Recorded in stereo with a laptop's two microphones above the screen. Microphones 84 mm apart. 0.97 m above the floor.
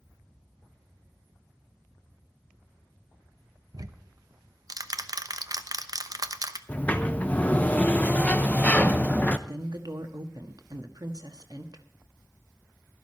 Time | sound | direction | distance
3.7 | ticking | 50° right (ahead or behind) | 0.7 m
6.7 | a sliding door | 20° left (ahead or behind) | 0.7 m
9.5 | a woman speaking | 55° right (ahead or behind) | 1.3 m